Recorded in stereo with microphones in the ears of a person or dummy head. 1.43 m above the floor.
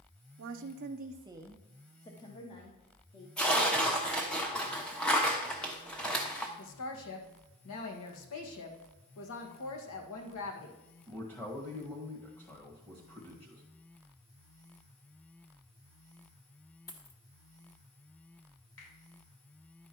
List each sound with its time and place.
0.4 s a woman speaking: 70° right (ahead or behind), 0.8 m; by 3.3 s 35° left (ahead or behind), 1.7 m
3.4 s tearing paper: 5° left (ahead or behind), 0.9 m
6.6 s a woman speaking: 75° left (ahead or behind), 1.5 m
11.1 s a man speaking: 10° left (ahead or behind), 1.6 m
16.9 s a dropped coin: 20° left (ahead or behind), 0.8 m
18.8 s a finger snap: 75° left (ahead or behind), 4.5 m